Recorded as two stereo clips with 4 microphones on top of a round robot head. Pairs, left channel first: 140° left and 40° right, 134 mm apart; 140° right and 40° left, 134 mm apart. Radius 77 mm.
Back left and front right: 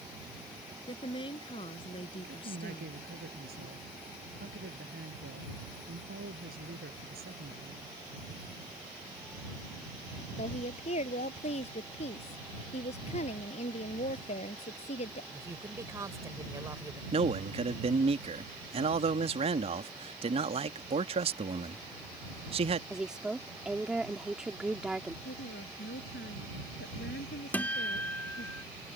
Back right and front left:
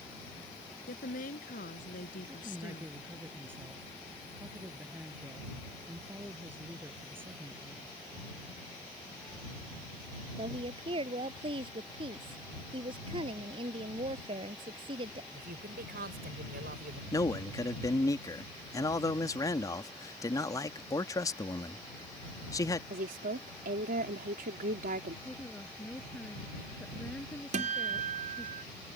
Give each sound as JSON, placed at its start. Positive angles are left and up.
{"t": 0.9, "sound": "a woman speaking", "azimuth_deg": -165}
{"t": 2.2, "sound": "a woman speaking", "azimuth_deg": -35}
{"t": 10.4, "sound": "a woman speaking", "azimuth_deg": 95}
{"t": 15.3, "sound": "a woman speaking", "azimuth_deg": 30}
{"t": 17.1, "sound": "a man speaking", "azimuth_deg": -75}
{"t": 22.9, "sound": "a woman speaking", "azimuth_deg": 45}
{"t": 25.2, "sound": "a woman speaking", "azimuth_deg": 140}
{"t": 27.5, "sound": "a guitar", "azimuth_deg": 60}